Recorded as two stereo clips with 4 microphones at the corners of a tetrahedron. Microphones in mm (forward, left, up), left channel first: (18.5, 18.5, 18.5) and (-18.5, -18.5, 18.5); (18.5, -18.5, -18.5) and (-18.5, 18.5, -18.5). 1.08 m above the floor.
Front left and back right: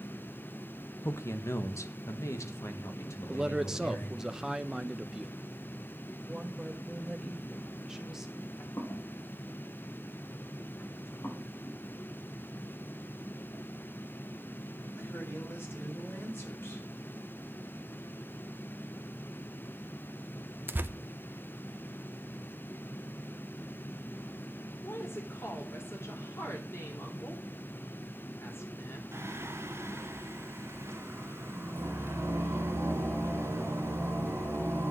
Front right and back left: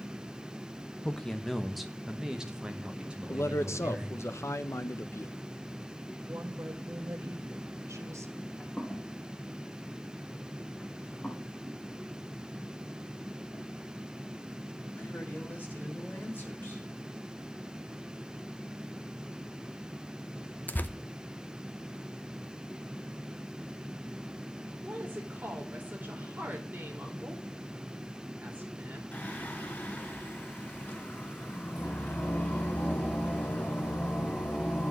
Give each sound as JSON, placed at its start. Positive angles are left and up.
{"t": 1.0, "sound": "a man speaking", "azimuth_deg": 25, "distance_m": 1.0}
{"t": 3.3, "sound": "a man speaking", "azimuth_deg": -60, "distance_m": 0.7}
{"t": 6.3, "sound": "a woman speaking", "azimuth_deg": 145, "distance_m": 1.5}
{"t": 8.4, "sound": "footsteps", "azimuth_deg": 30, "distance_m": 6.5}
{"t": 14.9, "sound": "a man speaking", "azimuth_deg": 5, "distance_m": 3.5}
{"t": 20.7, "sound": "tearing paper", "azimuth_deg": -95, "distance_m": 0.7}
{"t": 24.8, "sound": "a woman speaking", "azimuth_deg": 75, "distance_m": 3.5}
{"t": 29.1, "sound": "singing", "azimuth_deg": -105, "distance_m": 2.5}